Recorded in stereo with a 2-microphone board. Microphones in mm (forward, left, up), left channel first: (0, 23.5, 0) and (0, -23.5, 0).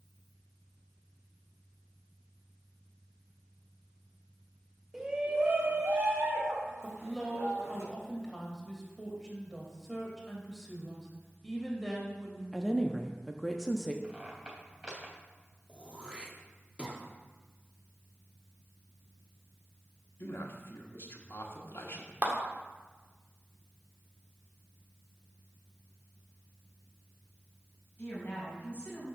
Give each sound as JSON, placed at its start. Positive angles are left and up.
{"t": 4.9, "sound": "a shout", "side_deg": -5, "distance_m": 0.7}
{"t": 6.8, "sound": "a woman speaking", "side_deg": 5, "distance_m": 2.5}
{"t": 12.5, "sound": "a woman speaking", "side_deg": 10, "distance_m": 0.6}
{"t": 14.0, "sound": "a squeak", "side_deg": -20, "distance_m": 3.5}
{"t": 15.7, "sound": "throat clearing", "side_deg": -20, "distance_m": 1.4}
{"t": 20.2, "sound": "a man speaking", "side_deg": 55, "distance_m": 1.3}
{"t": 22.2, "sound": "a clap", "side_deg": -40, "distance_m": 1.8}
{"t": 28.0, "sound": "a woman speaking", "side_deg": 30, "distance_m": 4.0}